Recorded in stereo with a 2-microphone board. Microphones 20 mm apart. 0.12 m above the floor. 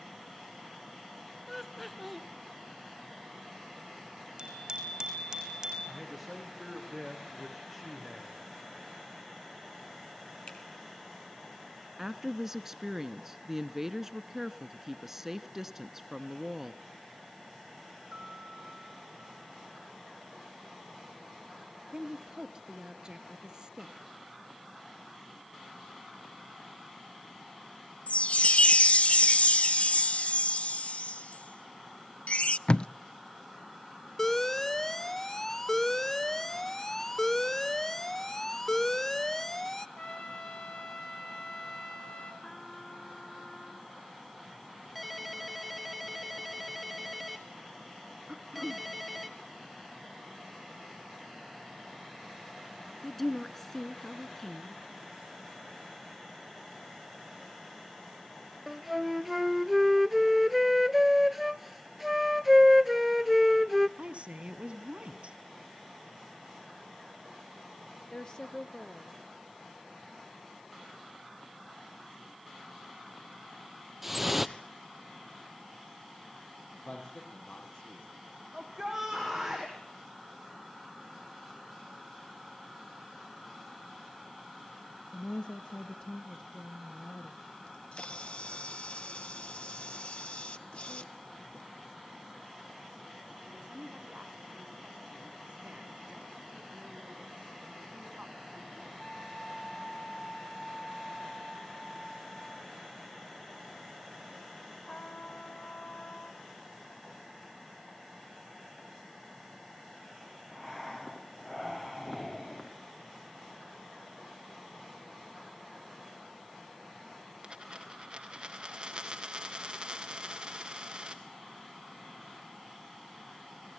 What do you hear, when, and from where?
1.5 s laughter: centre (ahead or behind), 1.1 m
4.4 s a bicycle bell: 30° right (ahead or behind), 5.5 m
5.8 s a man speaking: centre (ahead or behind), 6.5 m
10.5 s a finger snap: 50° left (ahead or behind), 3.5 m
12.0 s a woman speaking: 20° right (ahead or behind), 1.1 m
18.1 s a piano: 55° right (ahead or behind), 5.5 m
21.9 s a woman speaking: 35° right (ahead or behind), 2.5 m
28.1 s a chime: 70° left (ahead or behind), 0.5 m
32.7 s tape being pulled: 50° left (ahead or behind), 0.6 m
34.2 s an alarm: 20° left (ahead or behind), 0.8 m
40.0 s a trumpet: 65° left (ahead or behind), 6 m
42.4 s a trumpet: 20° left (ahead or behind), 1.7 m
45.0 s a ringtone: 5° left (ahead or behind), 2 m
48.3 s throat clearing: 10° right (ahead or behind), 2.5 m
53.0 s a woman speaking: 15° left (ahead or behind), 1.3 m
58.7 s a flute: 5° right (ahead or behind), 0.6 m
64.0 s a woman speaking: 60° right (ahead or behind), 3.5 m
68.1 s a woman speaking: 40° left (ahead or behind), 3 m
74.0 s dripping: 5° right (ahead or behind), 1.4 m
76.8 s a man speaking: 70° left (ahead or behind), 5.5 m
78.5 s a shout: 15° right (ahead or behind), 5 m
85.1 s a woman speaking: 60° left (ahead or behind), 3 m
87.7 s a camera shutter: 55° left (ahead or behind), 1.2 m
93.5 s a woman speaking: 60° right (ahead or behind), 6 m
99.0 s a flute: 35° left (ahead or behind), 8.5 m
104.9 s a trumpet: 50° left (ahead or behind), 4.5 m
110.5 s breathing: 10° left (ahead or behind), 6.5 m
117.4 s a dropped coin: 40° right (ahead or behind), 3 m